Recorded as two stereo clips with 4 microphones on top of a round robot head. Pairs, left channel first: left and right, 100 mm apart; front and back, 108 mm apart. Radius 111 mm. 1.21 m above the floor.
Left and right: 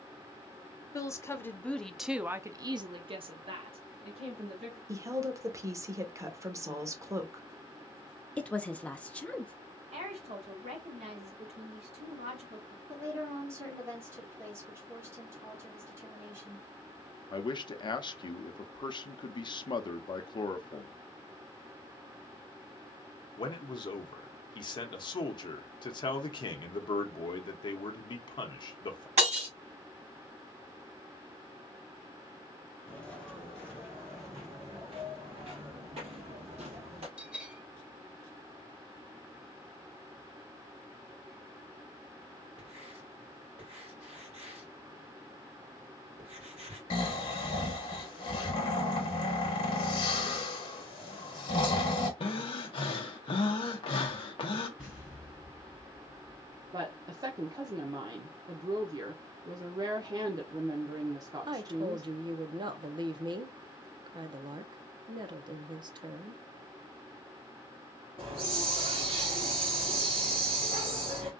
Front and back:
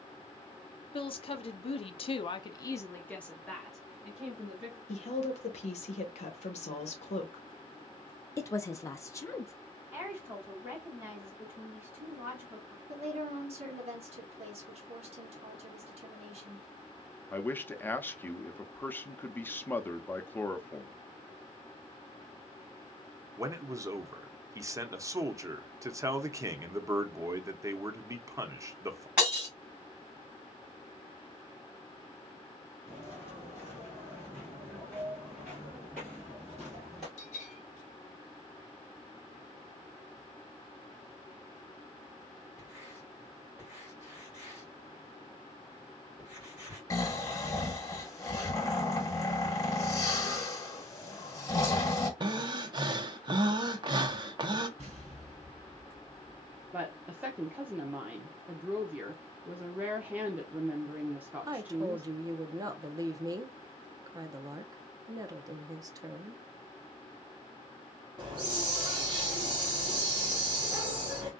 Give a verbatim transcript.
Bill's coveted booty, too. I could easily guess at that. It came from the vicar. He held up the piece he had cut from Saul's cloak. It was his last chance. Aristotle recognizes between these two logical... But later on, certain events took place which forced him to alter his determination. I wish to ask you if a person could be smothered by chloroform. When it was over, he sent a soldier to tell the king and the bird boy that they were to be punished the cousin of mine, a Grovier, was a rare hand at remembering the Scotch I tunes. Told you you would not believe me, cried the lark, nettled in his turn.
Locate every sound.
0.9 s a woman speaking: 35° left, 1.0 m; by 4.8 s 100° right, 1.5 m
4.9 s a woman speaking: 30° right, 0.9 m
8.4 s a woman speaking: 25° left, 0.6 m
9.9 s a woman speaking: 105° right, 1.4 m
12.9 s a woman speaking: 155° right, 1.1 m
17.3 s a man speaking: 70° left, 0.7 m
23.4 s a man speaking: 125° left, 0.8 m
29.2 s breaking glass: 100° right, 2.5 m
32.9 s footsteps: 35° left, 1.2 m; by 37.1 s 90° right, 2 m
37.2 s a bell: 10° right, 0.8 m
42.6 s writing: 100° right, 2 m
46.9 s snoring: 60° left, 1.0 m
52.2 s breathing: 130° left, 0.6 m
54.8 s an explosion: straight behind, 1.7 m
56.7 s a woman speaking: 110° right, 0.7 m
61.5 s a woman speaking: 125° right, 0.6 m
68.2 s a hiss: 125° right, 1.2 m